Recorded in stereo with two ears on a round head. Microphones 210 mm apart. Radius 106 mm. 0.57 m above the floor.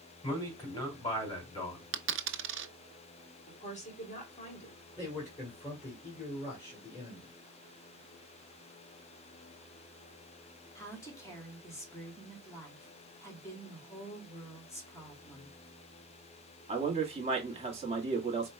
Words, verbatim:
Money could not buy that dog. Of course, he could not find it. They were to confront the eager rush of the enemy. How to carry this burden of life had been the whole world's problem. I wonder if you mightn't have some idea of what else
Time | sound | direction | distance
0.2 | a man speaking | 20° left (ahead or behind) | 3 m
1.9 | a dropped coin | 60° right (ahead or behind) | 0.8 m
3.5 | a woman speaking | 30° left (ahead or behind) | 1.5 m
5.0 | a man speaking | 10° left (ahead or behind) | 2 m
10.8 | a woman speaking | 15° left (ahead or behind) | 1.4 m
16.7 | a man speaking | 25° right (ahead or behind) | 1.2 m